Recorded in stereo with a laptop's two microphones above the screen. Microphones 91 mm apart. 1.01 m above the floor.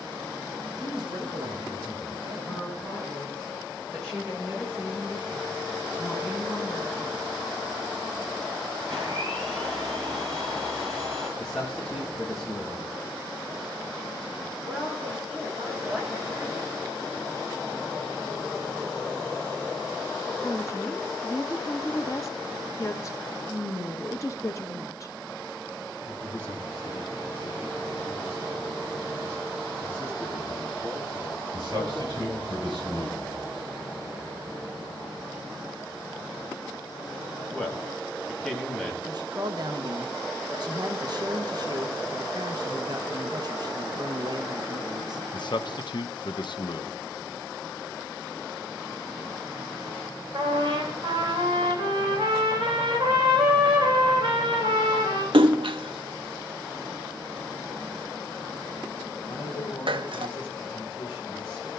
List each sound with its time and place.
0.8 s a man speaking: 60° right (ahead or behind), 4 m
2.5 s a woman speaking: 10° left (ahead or behind), 4 m
8.9 s a blender: 10° left (ahead or behind), 6 m
11.4 s a man speaking: 5° left (ahead or behind), 1.8 m
14.6 s a woman speaking: 5° right (ahead or behind), 2.5 m
20.4 s a woman speaking: 35° left (ahead or behind), 1.2 m
26.1 s a man speaking: 25° left (ahead or behind), 2 m
31.5 s a man speaking: 50° right (ahead or behind), 6.5 m
37.5 s a man speaking: 5° left (ahead or behind), 1.3 m
39.1 s a man speaking: 50° right (ahead or behind), 0.7 m
45.3 s a man speaking: 55° left (ahead or behind), 0.6 m
50.3 s a trumpet: 55° right (ahead or behind), 3 m
55.3 s a splash: 70° right (ahead or behind), 0.5 m
59.3 s a man speaking: 65° left (ahead or behind), 1.8 m